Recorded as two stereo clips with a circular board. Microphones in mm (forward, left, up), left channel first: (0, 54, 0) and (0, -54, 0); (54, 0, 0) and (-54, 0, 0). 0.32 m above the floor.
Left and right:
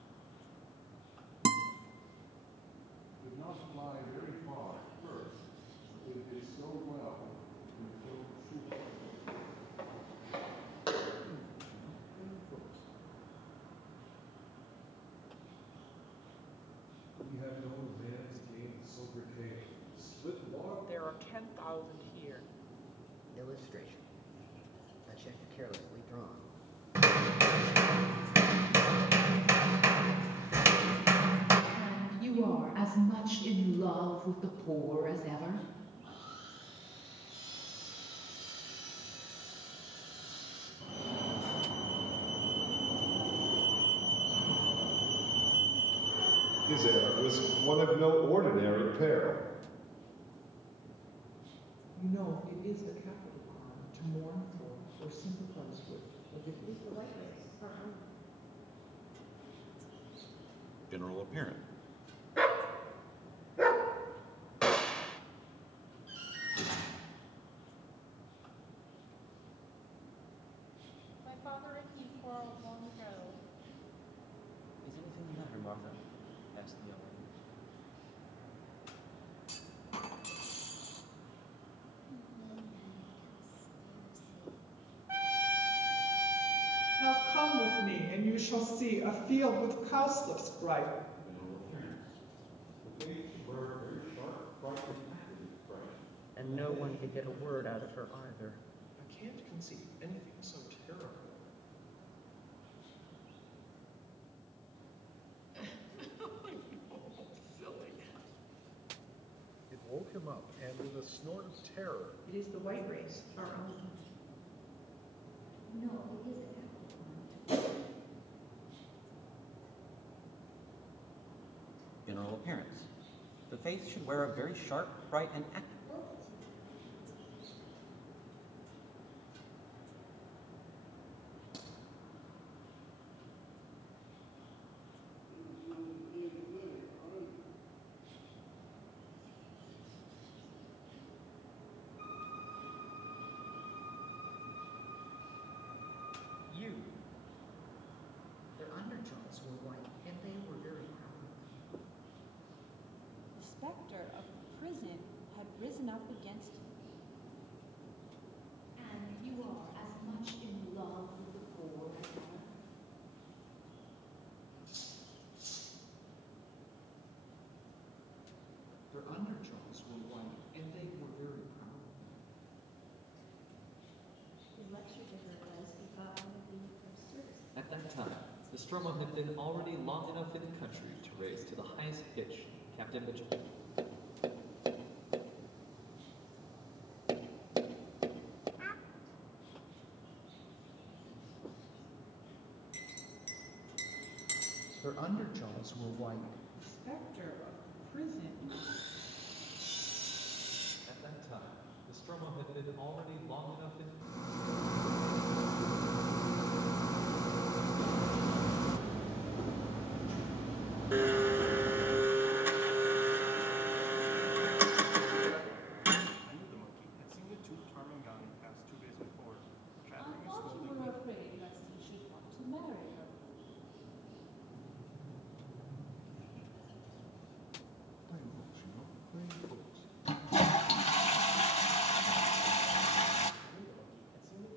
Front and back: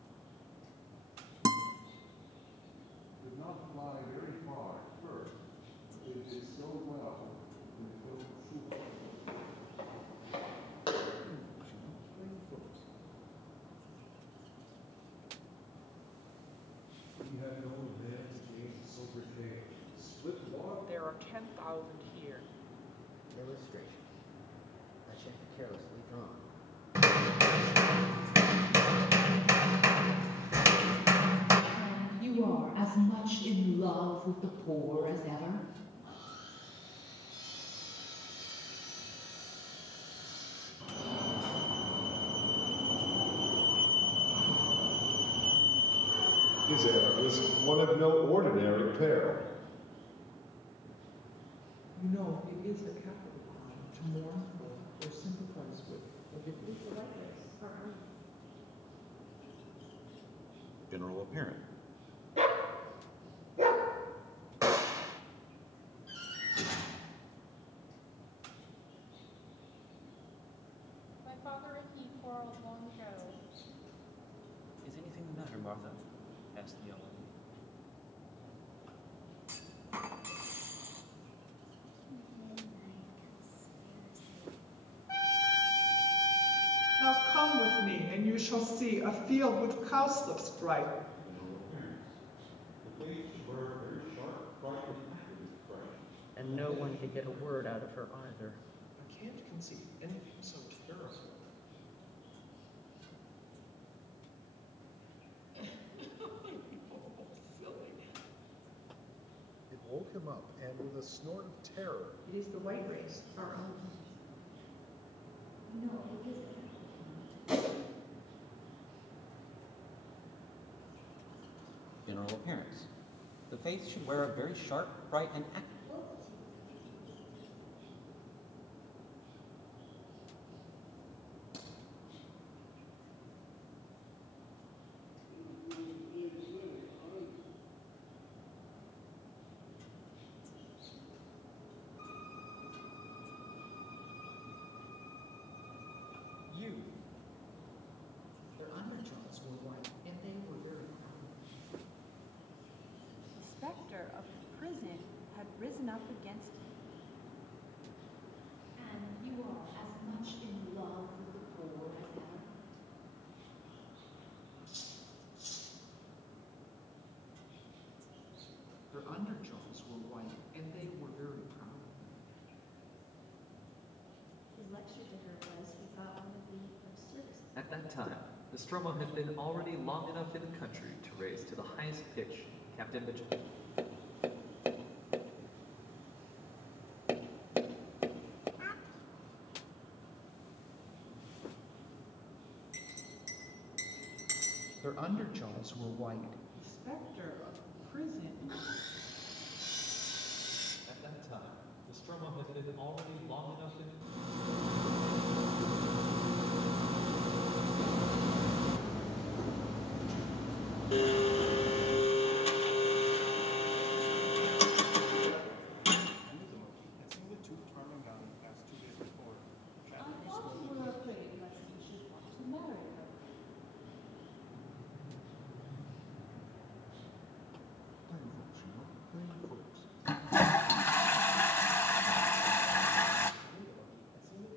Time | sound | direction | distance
1.4 | a guitar | 125° right | 0.6 m
3.1 | a man speaking | 60° left | 8 m
8.7 | footsteps | 35° left | 7 m
11.2 | a man speaking | 75° left | 5.5 m
17.2 | a man speaking | 45° left | 4.5 m
20.9 | a woman speaking | 130° left | 0.9 m
23.4 | a man speaking | 5° left | 1.5 m
26.9 | hammering | 135° right | 1.2 m
31.7 | a woman speaking | 30° left | 4.5 m
35.9 | sawing | 55° left | 5 m
40.8 | a fire alarm | 95° left | 5 m
46.7 | a man speaking | 35° left | 8 m
52.0 | a woman speaking | 70° left | 4.5 m
56.6 | a woman speaking | 130° left | 4 m
60.9 | a man speaking | 170° left | 1.0 m
62.4 | a dog barking | 170° left | 1.8 m
64.6 | a gunshot | 165° left | 0.7 m
66.1 | a door slam | 80° left | 9 m
71.2 | a woman speaking | 45° left | 2 m
74.8 | a man speaking | 90° left | 1.7 m
79.5 | a clunk | 110° left | 0.9 m
82.1 | whispering | 120° left | 1.9 m
85.1 | a trumpet | 35° right | 1.1 m
87.0 | a woman speaking | 95° left | 4 m
91.2 | a man speaking | 135° left | 8 m
96.4 | a woman speaking | 55° left | 1.1 m
99.0 | a woman speaking | 20° left | 5.5 m
105.5 | a giggle | straight behind | 2 m
109.7 | a man speaking | 160° right | 1.1 m
112.3 | a woman speaking | 130° left | 4.5 m
115.7 | a woman speaking | 150° left | 6 m
117.5 | a whoosh | 95° left | 3 m
122.1 | a man speaking | 30° left | 1.2 m
125.8 | a woman speaking | 145° left | 6.5 m
131.5 | a crack | 40° left | 5 m
135.3 | a man speaking | 45° left | 7 m
142.0 | a violin | 115° left | 7.5 m
146.5 | a man speaking | 155° left | 1.6 m
148.6 | a woman speaking | 150° left | 4 m
153.3 | a woman speaking | 110° right | 1.6 m
158.8 | a woman speaking | 115° left | 8 m
164.7 | cutlery clinking | 25° left | 6 m
168.9 | a woman speaking | 75° left | 3.5 m
174.6 | a woman speaking | 50° left | 3.5 m
177.6 | a man speaking | 70° right | 2.5 m
183.3 | tapping | 120° right | 0.7 m
188.6 | a child speaking | 25° left | 0.5 m
192.7 | a clink | 115° left | 3 m
194.8 | a woman speaking | 100° left | 1.3 m
196.6 | a woman speaking | 110° left | 4 m
198.4 | sawing | 55° right | 2 m
200.9 | a man speaking | 35° left | 9.5 m
204.0 | a rattle | 150° left | 0.7 m
207.8 | hammering | 90° left | 7.5 m
210.9 | a blender | 20° right | 0.9 m
216.2 | a man speaking | 15° left | 3 m
220.0 | a woman speaking | 45° left | 7.5 m
224.5 | a sliding door | straight ahead | 2.5 m
228.1 | a man speaking | 50° left | 2 m
230.1 | a toilet flushing | 70° left | 0.6 m
233.4 | a man speaking | 60° left | 8 m